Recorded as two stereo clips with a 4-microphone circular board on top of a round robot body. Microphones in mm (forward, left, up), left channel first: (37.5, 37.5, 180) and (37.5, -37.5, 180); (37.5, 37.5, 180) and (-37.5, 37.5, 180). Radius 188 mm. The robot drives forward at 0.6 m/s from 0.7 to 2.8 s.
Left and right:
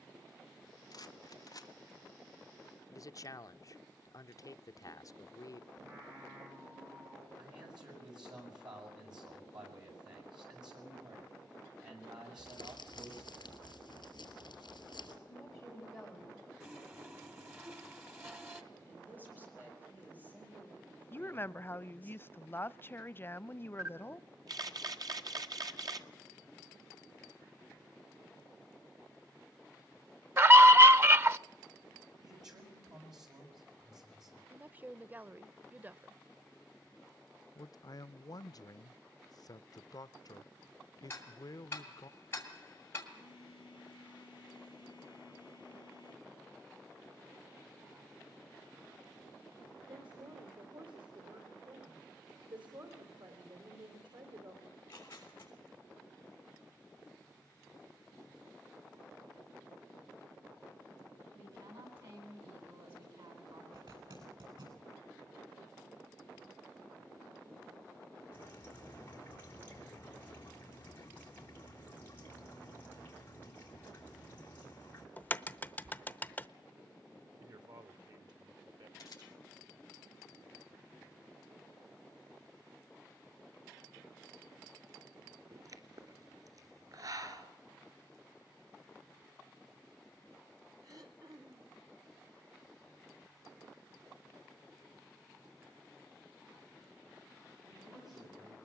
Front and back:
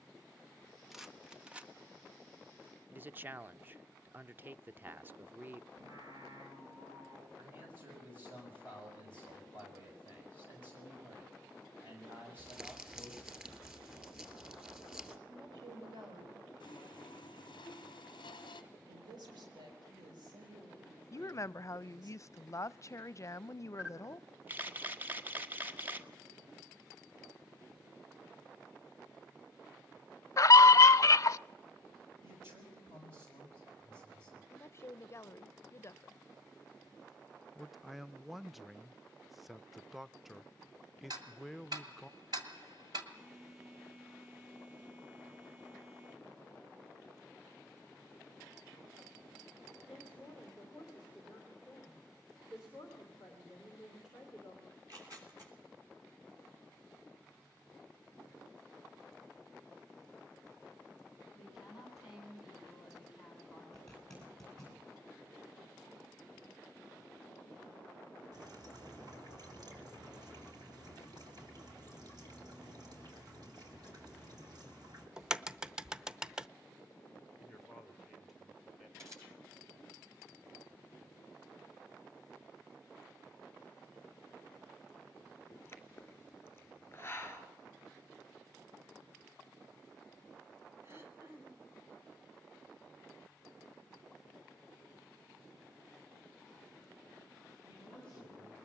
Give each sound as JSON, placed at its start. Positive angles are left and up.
{"t": 0.9, "sound": "a rattle", "azimuth_deg": 95, "distance_m": 1.8}
{"t": 2.9, "sound": "a man speaking", "azimuth_deg": 120, "distance_m": 0.7}
{"t": 5.8, "sound": "singing", "azimuth_deg": -135, "distance_m": 3.5}
{"t": 7.4, "sound": "a man speaking", "azimuth_deg": -115, "distance_m": 7.0}
{"t": 12.4, "sound": "crumpling", "azimuth_deg": 105, "distance_m": 2.5}
{"t": 15.3, "sound": "a woman speaking", "azimuth_deg": 180, "distance_m": 4.5}
{"t": 16.6, "sound": "sawing", "azimuth_deg": -30, "distance_m": 0.7}
{"t": 18.7, "sound": "a woman speaking", "azimuth_deg": -160, "distance_m": 4.5}
{"t": 21.1, "sound": "a woman speaking", "azimuth_deg": 35, "distance_m": 0.6}
{"t": 23.8, "sound": "a camera shutter", "azimuth_deg": -115, "distance_m": 1.4}
{"t": 30.4, "sound": "a scream", "azimuth_deg": -35, "distance_m": 0.6}
{"t": 32.2, "sound": "a man speaking", "azimuth_deg": -120, "distance_m": 6.0}
{"t": 34.5, "sound": "a woman speaking", "azimuth_deg": -30, "distance_m": 0.7}
{"t": 37.5, "sound": "a man speaking", "azimuth_deg": 90, "distance_m": 0.6}
{"t": 41.1, "sound": "ticking", "azimuth_deg": 150, "distance_m": 2.0}
{"t": 43.1, "sound": "a phone buzzing", "azimuth_deg": 120, "distance_m": 5.0}
{"t": 49.9, "sound": "a woman speaking", "azimuth_deg": -95, "distance_m": 3.0}
{"t": 54.7, "sound": "tearing paper", "azimuth_deg": 150, "distance_m": 6.5}
{"t": 61.3, "sound": "a woman speaking", "azimuth_deg": -95, "distance_m": 9.5}
{"t": 63.7, "sound": "a zipper", "azimuth_deg": -80, "distance_m": 10.0}
{"t": 68.3, "sound": "dripping", "azimuth_deg": 155, "distance_m": 3.5}
{"t": 75.2, "sound": "a crack", "azimuth_deg": 115, "distance_m": 1.0}
{"t": 77.4, "sound": "a man speaking", "azimuth_deg": -90, "distance_m": 2.5}
{"t": 79.0, "sound": "a camera shutter", "azimuth_deg": 135, "distance_m": 6.5}
{"t": 85.5, "sound": "a pop", "azimuth_deg": -60, "distance_m": 3.0}
{"t": 90.8, "sound": "throat clearing", "azimuth_deg": -125, "distance_m": 2.0}
{"t": 97.6, "sound": "a man speaking", "azimuth_deg": -120, "distance_m": 9.0}